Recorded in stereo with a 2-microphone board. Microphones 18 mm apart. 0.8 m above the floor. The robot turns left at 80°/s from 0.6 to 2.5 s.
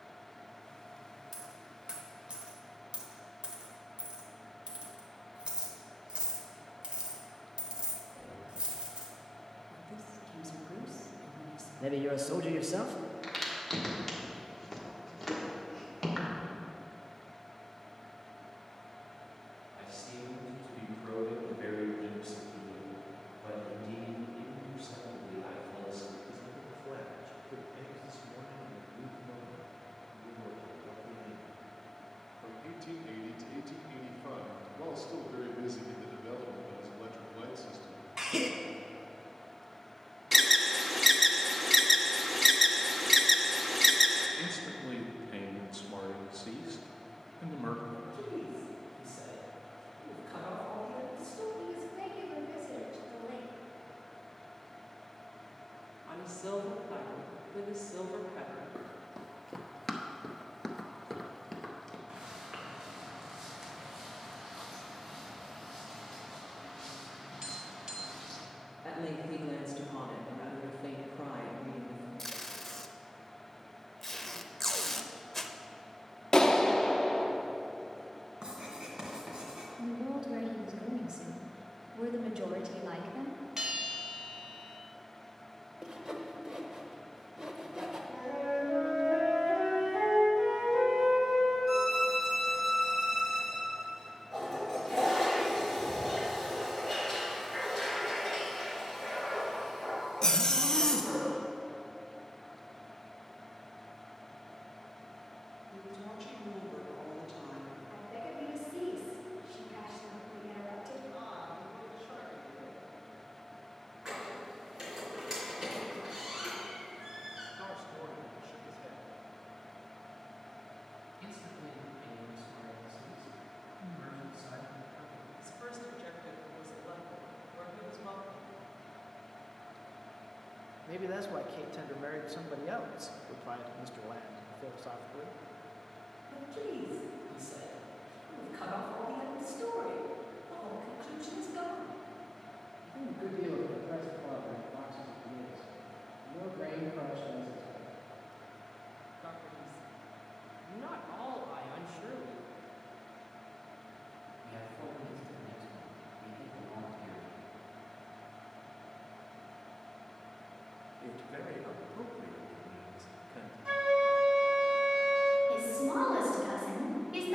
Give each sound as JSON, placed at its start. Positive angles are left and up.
{"t": 1.3, "sound": "a dropped coin", "side_deg": -5, "distance_m": 1.2}
{"t": 8.2, "sound": "knocking", "side_deg": -80, "distance_m": 2.5}
{"t": 9.7, "sound": "a woman speaking", "side_deg": 35, "distance_m": 0.9}
{"t": 11.8, "sound": "a man speaking", "side_deg": -15, "distance_m": 0.5}
{"t": 13.2, "sound": "a crack", "side_deg": 0, "distance_m": 1.4}
{"t": 19.8, "sound": "a man speaking", "side_deg": 30, "distance_m": 3.0}
{"t": 26.3, "sound": "a man speaking", "side_deg": -20, "distance_m": 1.0}
{"t": 32.4, "sound": "a man speaking", "side_deg": 15, "distance_m": 1.1}
{"t": 38.2, "sound": "a gasp", "side_deg": -20, "distance_m": 0.7}
{"t": 40.3, "sound": "an alarm", "side_deg": -5, "distance_m": 0.6}
{"t": 44.4, "sound": "a man speaking", "side_deg": 25, "distance_m": 0.8}
{"t": 47.9, "sound": "a man speaking", "side_deg": 20, "distance_m": 2.5}
{"t": 51.6, "sound": "a woman speaking", "side_deg": -45, "distance_m": 2.0}
{"t": 56.1, "sound": "a woman speaking", "side_deg": 30, "distance_m": 1.4}
{"t": 58.8, "sound": "running footsteps", "side_deg": 0, "distance_m": 1.2}
{"t": 62.1, "sound": "footsteps", "side_deg": -65, "distance_m": 2.5}
{"t": 67.4, "sound": "tapping", "side_deg": -50, "distance_m": 1.5}
{"t": 68.8, "sound": "a woman speaking", "side_deg": 20, "distance_m": 1.1}
{"t": 72.2, "sound": "tape being pulled", "side_deg": 20, "distance_m": 0.5}
{"t": 76.3, "sound": "a clap", "side_deg": 45, "distance_m": 0.7}
{"t": 78.4, "sound": "writing", "side_deg": -65, "distance_m": 2.0}
{"t": 79.8, "sound": "a woman speaking", "side_deg": -50, "distance_m": 1.1}
{"t": 83.6, "sound": "a bell", "side_deg": -35, "distance_m": 0.8}
{"t": 85.8, "sound": "sawing", "side_deg": -40, "distance_m": 1.0}
{"t": 88.1, "sound": "a flute", "side_deg": -35, "distance_m": 2.0}
{"t": 91.7, "sound": "a violin", "side_deg": -25, "distance_m": 1.3}
{"t": 94.3, "sound": "a toilet flushing", "side_deg": 0, "distance_m": 3.0}
{"t": 100.2, "sound": "a zipper", "side_deg": 40, "distance_m": 0.6}
{"t": 105.7, "sound": "a woman speaking", "side_deg": -5, "distance_m": 2.0}
{"t": 107.9, "sound": "a woman speaking", "side_deg": -30, "distance_m": 2.5}
{"t": 111.1, "sound": "a man speaking", "side_deg": -20, "distance_m": 2.5}
{"t": 114.0, "sound": "a squeak", "side_deg": -35, "distance_m": 3.0}
{"t": 117.6, "sound": "a man speaking", "side_deg": -30, "distance_m": 1.2}
{"t": 121.2, "sound": "a man speaking", "side_deg": -70, "distance_m": 2.5}
{"t": 125.3, "sound": "a woman speaking", "side_deg": 55, "distance_m": 1.3}
{"t": 130.9, "sound": "a man speaking", "side_deg": -15, "distance_m": 0.5}
{"t": 136.3, "sound": "a man speaking", "side_deg": -45, "distance_m": 2.5}
{"t": 142.8, "sound": "a man speaking", "side_deg": -55, "distance_m": 1.1}
{"t": 149.2, "sound": "a man speaking", "side_deg": -15, "distance_m": 0.8}
{"t": 154.4, "sound": "a man speaking", "side_deg": -40, "distance_m": 1.9}
{"t": 161.0, "sound": "a man speaking", "side_deg": -25, "distance_m": 1.0}
{"t": 163.7, "sound": "a flute", "side_deg": -80, "distance_m": 1.2}
{"t": 165.5, "sound": "a woman speaking", "side_deg": -40, "distance_m": 2.5}